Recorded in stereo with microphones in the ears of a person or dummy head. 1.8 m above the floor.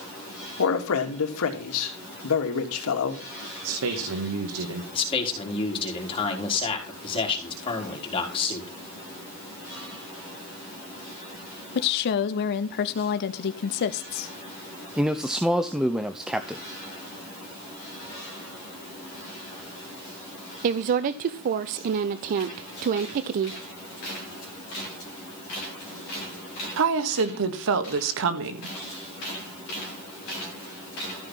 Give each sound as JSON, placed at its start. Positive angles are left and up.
{"t": 0.6, "sound": "a man speaking", "side_deg": 75, "distance_m": 2.5}
{"t": 3.6, "sound": "a man speaking", "side_deg": -80, "distance_m": 1.9}
{"t": 4.9, "sound": "a man speaking", "side_deg": 35, "distance_m": 4.0}
{"t": 11.8, "sound": "a woman speaking", "side_deg": 60, "distance_m": 0.8}
{"t": 15.0, "sound": "a man speaking", "side_deg": 0, "distance_m": 0.8}
{"t": 20.6, "sound": "a woman speaking", "side_deg": -45, "distance_m": 0.5}
{"t": 26.8, "sound": "a woman speaking", "side_deg": -65, "distance_m": 1.6}